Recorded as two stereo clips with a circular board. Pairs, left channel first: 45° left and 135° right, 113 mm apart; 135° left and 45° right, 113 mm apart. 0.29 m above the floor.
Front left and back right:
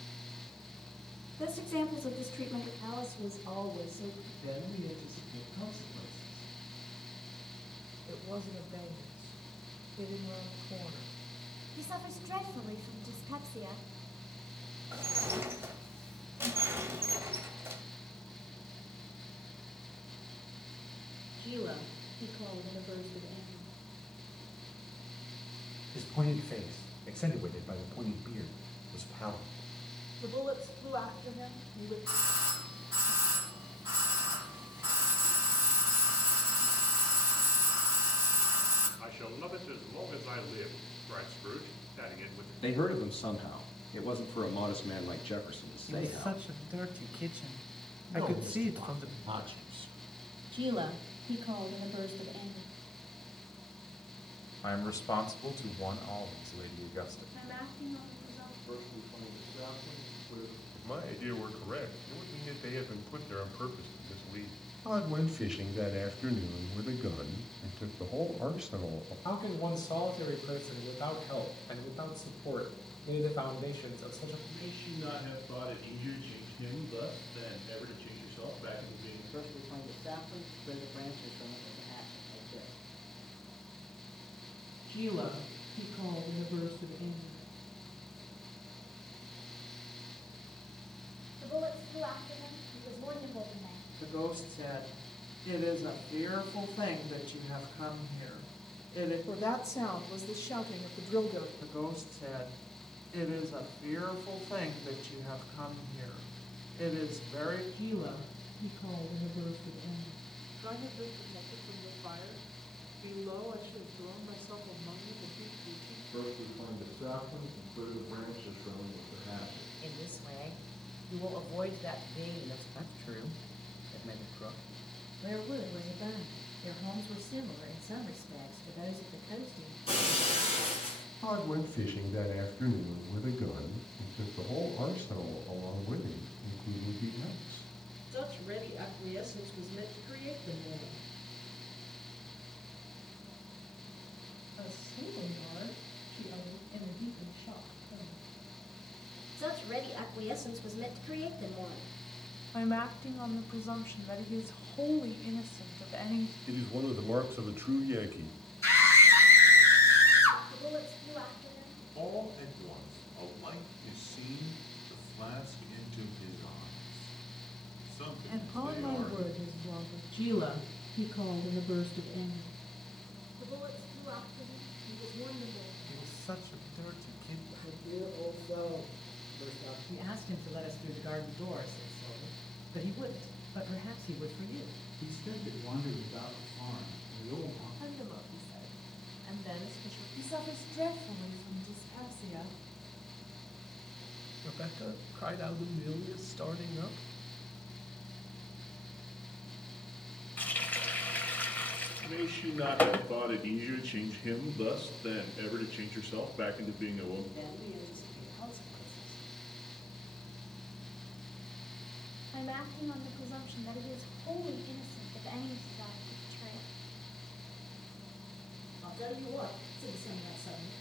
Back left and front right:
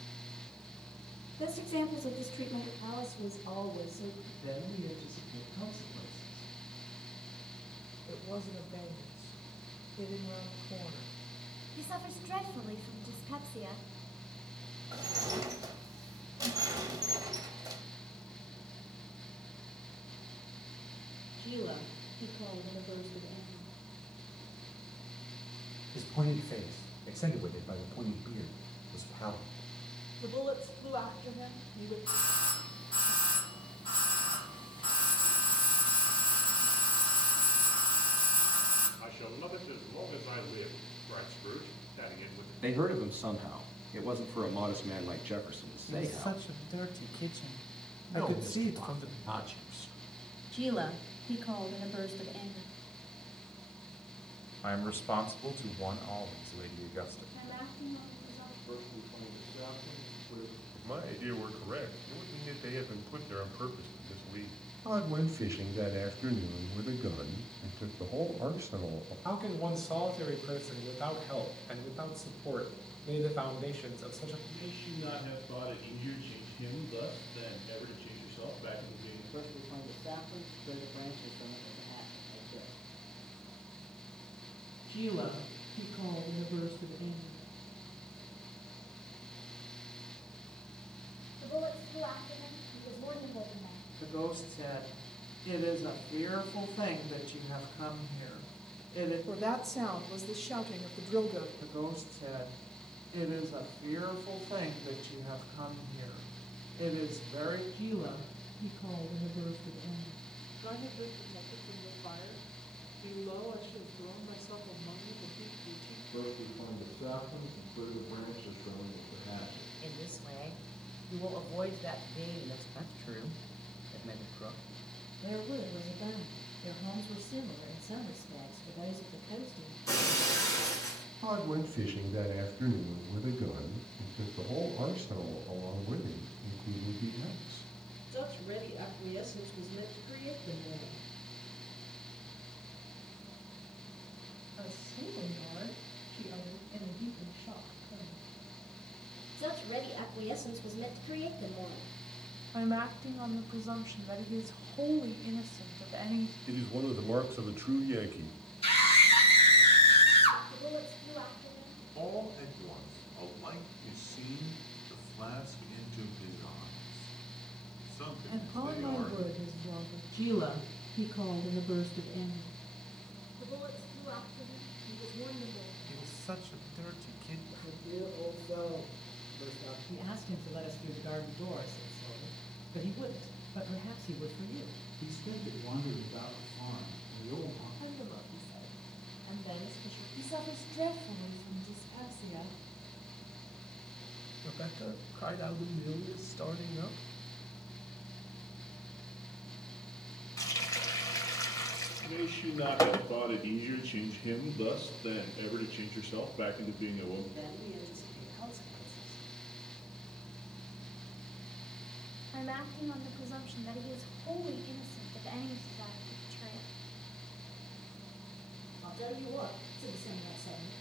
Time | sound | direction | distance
1.4 | a woman speaking | 115° left | 3 m
2.8 | a woman speaking | 110° left | 5.5 m
4.4 | a man speaking | 90° left | 3 m
8.1 | a woman speaking | 160° left | 1.1 m
11.8 | a woman speaking | 115° right | 1.0 m
14.9 | dishes clattering | 80° right | 0.9 m
21.4 | a woman speaking | 150° left | 3 m
25.9 | a man speaking | 120° left | 1.0 m
30.2 | a woman speaking | 100° left | 3 m
32.1 | a doorbell | 160° left | 2.5 m
39.0 | a man speaking | 140° left | 3.5 m
42.6 | a man speaking | 30° left | 1.8 m
45.9 | a man speaking | 155° left | 1.2 m
48.1 | a man speaking | 135° right | 2.5 m
50.5 | a woman speaking | 140° right | 1.3 m
54.6 | a man speaking | 80° left | 1.1 m
57.3 | a woman speaking | 120° left | 5 m
58.7 | a man speaking | 100° left | 5.5 m
60.7 | a man speaking | 5° right | 1.1 m
64.8 | a man speaking | 55° right | 0.9 m
69.2 | a man speaking | 50° left | 1.3 m
74.5 | a man speaking | 115° left | 3 m
79.3 | a man speaking | 120° left | 5 m
84.9 | a woman speaking | 120° left | 2.5 m
91.4 | a woman speaking | 125° left | 1.6 m
94.0 | a woman speaking | 90° left | 3.5 m
99.3 | a woman speaking | 50° left | 1.3 m
101.6 | a woman speaking | 25° right | 1.3 m
107.7 | a woman speaking | 85° left | 1.9 m
110.6 | a woman speaking | 155° left | 2.5 m
116.1 | a man speaking | 125° left | 3.5 m
119.8 | a woman speaking | 85° left | 1.4 m
122.7 | a man speaking | 75° left | 0.9 m
125.2 | a woman speaking | 105° left | 5 m
129.9 | breaking glass | 75° left | 2.5 m
131.2 | a man speaking | straight ahead | 2 m
138.1 | a woman speaking | 135° left | 4.5 m
144.6 | a woman speaking | 20° left | 1.9 m
149.4 | a woman speaking | 135° left | 3.5 m
152.5 | a woman speaking | 10° right | 1.1 m
156.5 | a man speaking | 90° right | 0.9 m
158.6 | a scream | 110° left | 3.5 m
160.5 | a woman speaking | 135° left | 4.5 m
161.9 | a man speaking | 70° left | 3 m
168.3 | a woman speaking | 65° right | 1.1 m
170.1 | a woman speaking | 80° left | 2.5 m
173.4 | a woman speaking | 175° left | 2.5 m
175.9 | a man speaking | 40° left | 0.9 m
177.5 | a man speaking | 85° left | 3 m
179.9 | a man speaking | 110° left | 4.5 m
185.0 | a man speaking | 120° left | 5 m
187.8 | a woman speaking | 135° left | 2.5 m
190.2 | a woman speaking | 120° left | 4.5 m
194.4 | a woman speaking | 135° left | 1.1 m
200.4 | a running tap | 105° left | 0.7 m
202.0 | a man speaking | 130° left | 3.5 m
207.3 | a man speaking | 20° left | 2.5 m
212.3 | a woman speaking | 45° left | 1.5 m
218.8 | a woman speaking | 115° left | 4.5 m